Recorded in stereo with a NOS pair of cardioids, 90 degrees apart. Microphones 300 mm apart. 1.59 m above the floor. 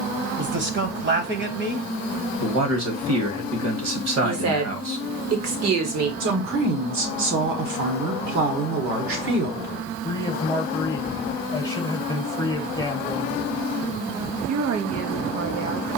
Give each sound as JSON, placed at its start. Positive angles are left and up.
{"t": 0.4, "sound": "a man speaking", "azimuth_deg": -40, "distance_m": 1.3}
{"t": 2.4, "sound": "a man speaking", "azimuth_deg": -60, "distance_m": 1.8}
{"t": 4.2, "sound": "a woman speaking", "azimuth_deg": -60, "distance_m": 1.5}
{"t": 6.2, "sound": "a woman speaking", "azimuth_deg": -70, "distance_m": 1.8}
{"t": 10.0, "sound": "a man speaking", "azimuth_deg": 15, "distance_m": 1.2}
{"t": 14.5, "sound": "a woman speaking", "azimuth_deg": -60, "distance_m": 0.9}